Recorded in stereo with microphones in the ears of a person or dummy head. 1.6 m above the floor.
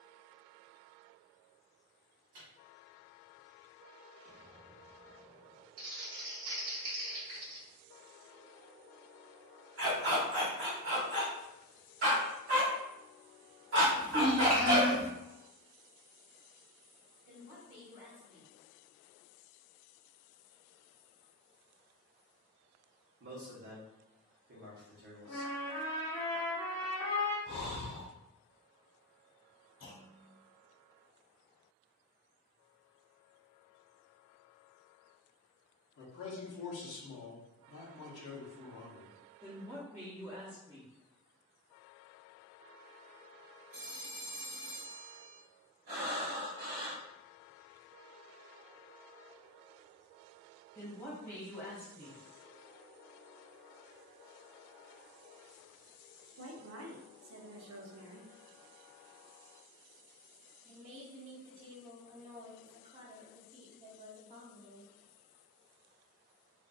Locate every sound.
2.3 s a microwave: 60° right (ahead or behind), 1.2 m
4.2 s a squeak: 15° right (ahead or behind), 0.8 m
5.8 s crumpling: 70° right (ahead or behind), 0.8 m
9.8 s a dog barking: 55° right (ahead or behind), 1.5 m
14.0 s a child speaking: centre (ahead or behind), 0.7 m
17.2 s a woman speaking: 10° right (ahead or behind), 1.4 m
23.2 s a man speaking: 55° right (ahead or behind), 0.9 m
25.2 s a trumpet: 75° left (ahead or behind), 1.1 m
27.5 s breathing: 80° left, 1.1 m
29.8 s a clunk: 80° left, 1.3 m
36.0 s a man speaking: 60° left (ahead or behind), 0.8 m
39.4 s a woman speaking: 10° right (ahead or behind), 0.8 m
43.7 s a phone ringing: 25° right (ahead or behind), 0.6 m
45.9 s breathing: 45° right (ahead or behind), 1.4 m
50.8 s a woman speaking: 5° left (ahead or behind), 1.4 m
56.4 s a woman speaking: 65° right (ahead or behind), 0.6 m
60.6 s a woman speaking: 35° right (ahead or behind), 0.7 m